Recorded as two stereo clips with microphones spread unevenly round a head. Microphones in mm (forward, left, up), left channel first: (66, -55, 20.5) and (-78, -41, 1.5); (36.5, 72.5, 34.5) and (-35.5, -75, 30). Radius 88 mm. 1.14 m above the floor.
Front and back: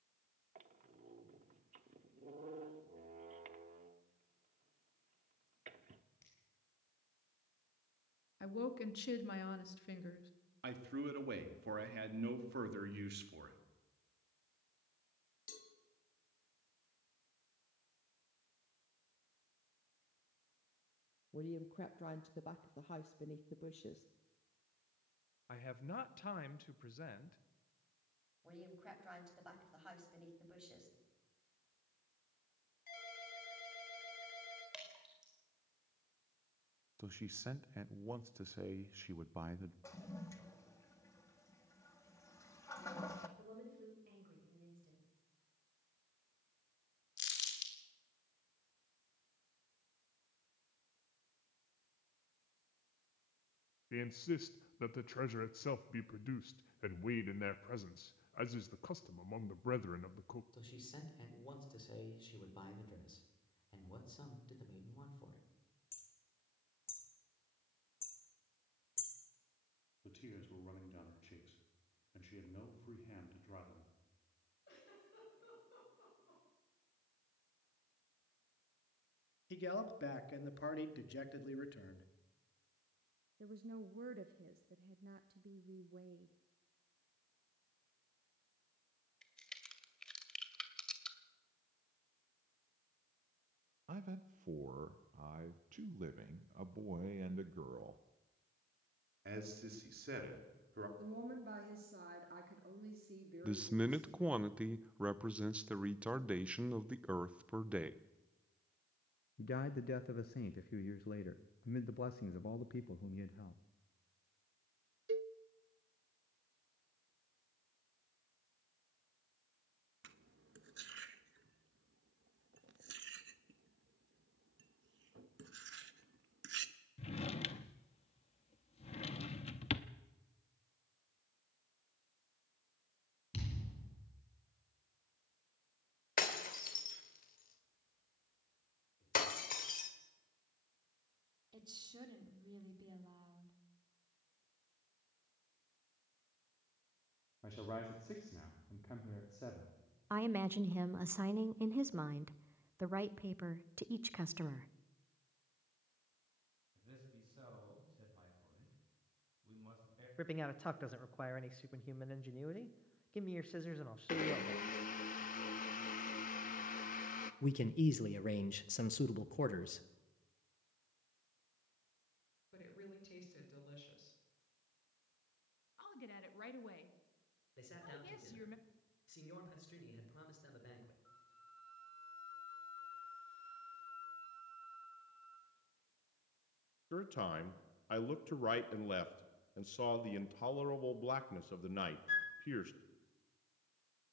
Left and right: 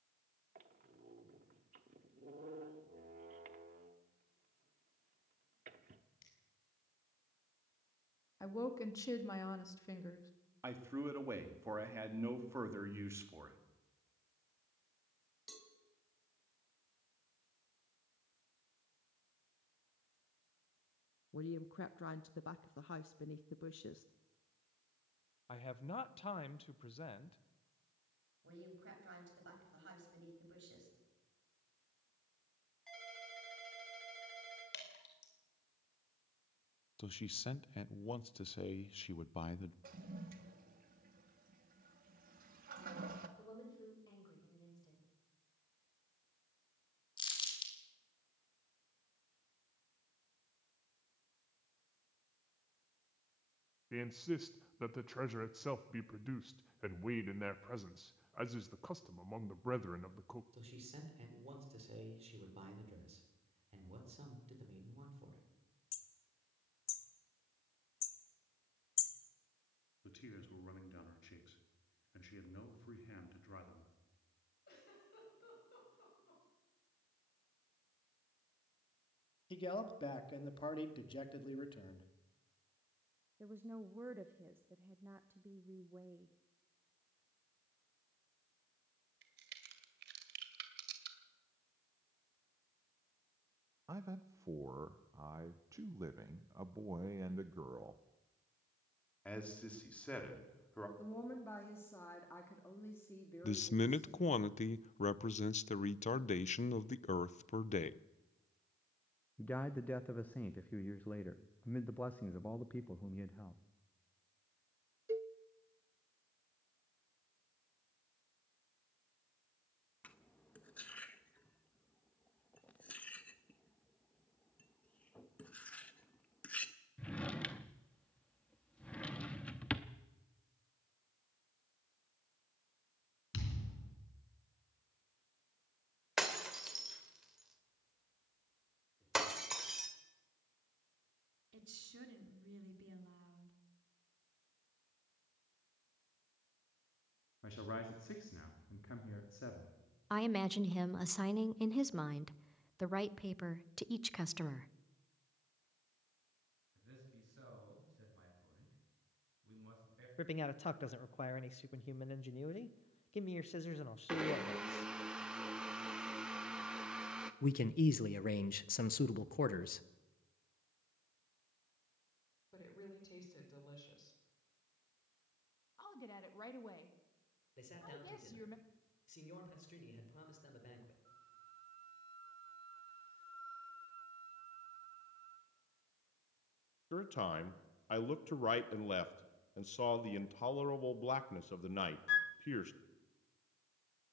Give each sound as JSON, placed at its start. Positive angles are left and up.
{"t": 0.6, "sound": "a squeak", "azimuth_deg": -155, "distance_m": 1.0}
{"t": 6.2, "sound": "a finger snap", "azimuth_deg": 70, "distance_m": 5.0}
{"t": 8.4, "sound": "a woman speaking", "azimuth_deg": -10, "distance_m": 1.6}
{"t": 10.6, "sound": "a man speaking", "azimuth_deg": 170, "distance_m": 2.0}
{"t": 15.5, "sound": "a cowbell", "azimuth_deg": -25, "distance_m": 2.5}
{"t": 21.3, "sound": "a woman speaking", "azimuth_deg": 50, "distance_m": 0.6}
{"t": 25.5, "sound": "a man speaking", "azimuth_deg": 15, "distance_m": 0.9}
{"t": 28.4, "sound": "a woman speaking", "azimuth_deg": -100, "distance_m": 7.5}
{"t": 32.9, "sound": "a ringtone", "azimuth_deg": -25, "distance_m": 7.5}
{"t": 34.7, "sound": "dripping", "azimuth_deg": 90, "distance_m": 4.0}
{"t": 37.0, "sound": "a man speaking", "azimuth_deg": 110, "distance_m": 0.5}
{"t": 39.8, "sound": "a toilet flushing", "azimuth_deg": -75, "distance_m": 1.7}
{"t": 43.4, "sound": "a woman speaking", "azimuth_deg": 130, "distance_m": 7.0}
{"t": 47.2, "sound": "crumpling", "azimuth_deg": 0, "distance_m": 3.5}
{"t": 53.9, "sound": "a man speaking", "azimuth_deg": -30, "distance_m": 0.5}
{"t": 60.5, "sound": "a man speaking", "azimuth_deg": -60, "distance_m": 4.0}
{"t": 65.9, "sound": "hammering", "azimuth_deg": 70, "distance_m": 1.5}
{"t": 70.0, "sound": "a man speaking", "azimuth_deg": 55, "distance_m": 3.0}
{"t": 74.7, "sound": "a giggle", "azimuth_deg": 35, "distance_m": 8.5}
{"t": 79.5, "sound": "a man speaking", "azimuth_deg": 0, "distance_m": 1.7}
{"t": 83.4, "sound": "a woman speaking", "azimuth_deg": 165, "distance_m": 0.9}
{"t": 89.2, "sound": "a crack", "azimuth_deg": -90, "distance_m": 2.0}
{"t": 93.9, "sound": "a man speaking", "azimuth_deg": 175, "distance_m": 0.7}
{"t": 99.2, "sound": "a man speaking", "azimuth_deg": 145, "distance_m": 3.0}
{"t": 101.0, "sound": "a woman speaking", "azimuth_deg": 140, "distance_m": 2.5}
{"t": 103.4, "sound": "a man speaking", "azimuth_deg": 100, "distance_m": 0.6}
{"t": 109.4, "sound": "a man speaking", "azimuth_deg": -15, "distance_m": 0.7}
{"t": 115.1, "sound": "a cowbell", "azimuth_deg": 170, "distance_m": 0.5}
{"t": 120.0, "sound": "cutlery clinking", "azimuth_deg": 145, "distance_m": 0.8}
{"t": 127.0, "sound": "a drawer", "azimuth_deg": -15, "distance_m": 0.7}
{"t": 133.3, "sound": "a thud", "azimuth_deg": 50, "distance_m": 4.0}
{"t": 136.2, "sound": "breaking glass", "azimuth_deg": -30, "distance_m": 2.5}
{"t": 141.5, "sound": "a woman speaking", "azimuth_deg": -125, "distance_m": 3.0}
{"t": 147.4, "sound": "a man speaking", "azimuth_deg": 70, "distance_m": 2.0}
{"t": 150.1, "sound": "a woman speaking", "azimuth_deg": 160, "distance_m": 0.6}
{"t": 156.8, "sound": "a man speaking", "azimuth_deg": -135, "distance_m": 7.0}
{"t": 160.2, "sound": "a man speaking", "azimuth_deg": 85, "distance_m": 0.7}
{"t": 164.1, "sound": "a blender", "azimuth_deg": -30, "distance_m": 1.1}
{"t": 167.4, "sound": "a man speaking", "azimuth_deg": 35, "distance_m": 0.7}
{"t": 172.5, "sound": "a woman speaking", "azimuth_deg": -5, "distance_m": 4.5}
{"t": 175.8, "sound": "a woman speaking", "azimuth_deg": -5, "distance_m": 1.7}
{"t": 177.6, "sound": "a man speaking", "azimuth_deg": 20, "distance_m": 4.0}
{"t": 181.1, "sound": "a flute", "azimuth_deg": -85, "distance_m": 5.0}
{"t": 186.9, "sound": "a man speaking", "azimuth_deg": 30, "distance_m": 0.9}
{"t": 192.1, "sound": "a flute", "azimuth_deg": 50, "distance_m": 1.3}